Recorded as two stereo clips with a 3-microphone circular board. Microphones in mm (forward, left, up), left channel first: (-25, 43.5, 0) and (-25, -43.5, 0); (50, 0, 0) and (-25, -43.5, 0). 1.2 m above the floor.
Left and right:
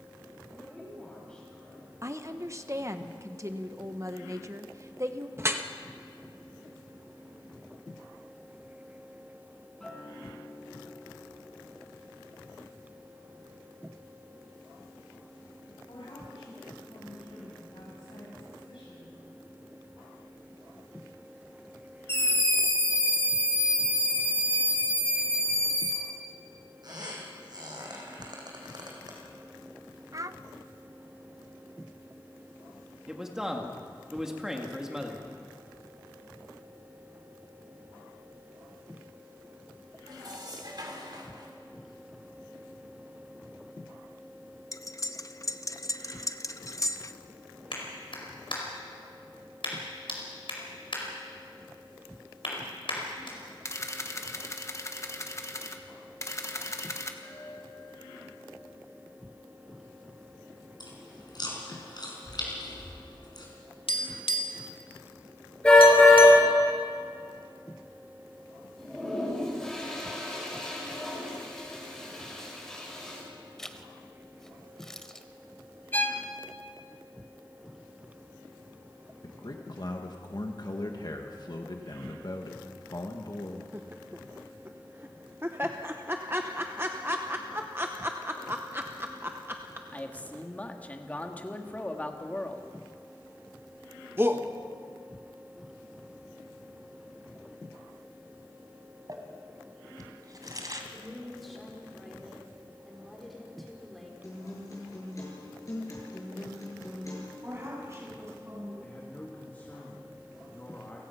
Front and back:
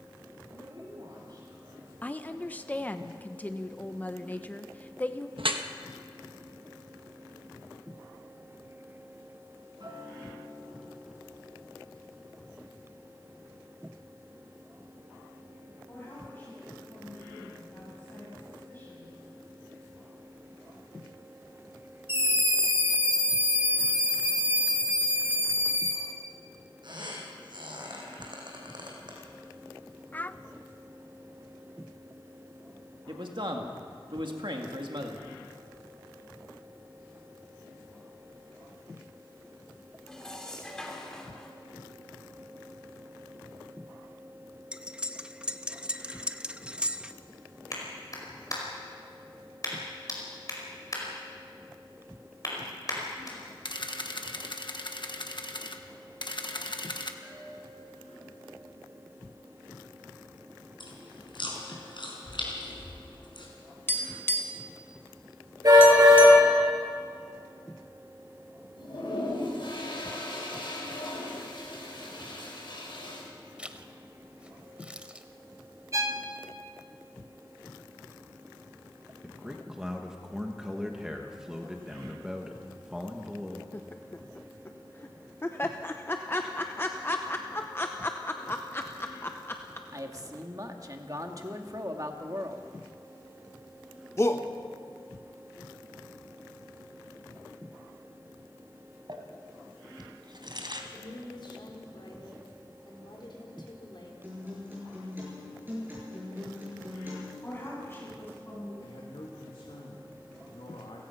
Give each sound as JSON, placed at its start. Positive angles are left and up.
{"t": 0.5, "sound": "a woman speaking", "azimuth_deg": 175, "distance_m": 8.0}
{"t": 2.0, "sound": "a woman speaking", "azimuth_deg": -40, "distance_m": 1.1}
{"t": 5.4, "sound": "dripping", "azimuth_deg": -150, "distance_m": 1.1}
{"t": 9.8, "sound": "a guitar", "azimuth_deg": 175, "distance_m": 5.5}
{"t": 15.9, "sound": "a woman speaking", "azimuth_deg": 95, "distance_m": 9.0}
{"t": 22.1, "sound": "a scream", "azimuth_deg": 150, "distance_m": 7.5}
{"t": 26.8, "sound": "a squeak", "azimuth_deg": -125, "distance_m": 5.0}
{"t": 30.1, "sound": "a child speaking", "azimuth_deg": -40, "distance_m": 0.7}
{"t": 33.1, "sound": "a man speaking", "azimuth_deg": -175, "distance_m": 1.7}
{"t": 40.1, "sound": "dishes clattering", "azimuth_deg": -50, "distance_m": 2.5}
{"t": 44.7, "sound": "cutlery clinking", "azimuth_deg": 135, "distance_m": 0.6}
{"t": 47.7, "sound": "a clap", "azimuth_deg": 75, "distance_m": 4.5}
{"t": 53.6, "sound": "a camera shutter", "azimuth_deg": 40, "distance_m": 1.3}
{"t": 57.2, "sound": "a chime", "azimuth_deg": 140, "distance_m": 5.5}
{"t": 60.8, "sound": "chewing", "azimuth_deg": 55, "distance_m": 4.5}
{"t": 63.9, "sound": "tapping", "azimuth_deg": 95, "distance_m": 2.0}
{"t": 65.6, "sound": "a car horn", "azimuth_deg": 165, "distance_m": 9.5}
{"t": 68.8, "sound": "a toilet flushing", "azimuth_deg": 5, "distance_m": 5.5}
{"t": 73.6, "sound": "a zipper", "azimuth_deg": 165, "distance_m": 1.0}
{"t": 75.9, "sound": "a violin", "azimuth_deg": 160, "distance_m": 1.5}
{"t": 79.2, "sound": "a man speaking", "azimuth_deg": 125, "distance_m": 1.3}
{"t": 83.7, "sound": "laughter", "azimuth_deg": -30, "distance_m": 0.8}
{"t": 89.9, "sound": "a man speaking", "azimuth_deg": 165, "distance_m": 1.7}
{"t": 94.2, "sound": "a shout", "azimuth_deg": -25, "distance_m": 1.4}
{"t": 99.1, "sound": "crumpling", "azimuth_deg": -130, "distance_m": 2.0}
{"t": 100.9, "sound": "a woman speaking", "azimuth_deg": 0, "distance_m": 4.5}
{"t": 104.2, "sound": "a guitar", "azimuth_deg": 140, "distance_m": 8.0}
{"t": 107.4, "sound": "a woman speaking", "azimuth_deg": -35, "distance_m": 9.0}
{"t": 108.8, "sound": "a man speaking", "azimuth_deg": 20, "distance_m": 2.0}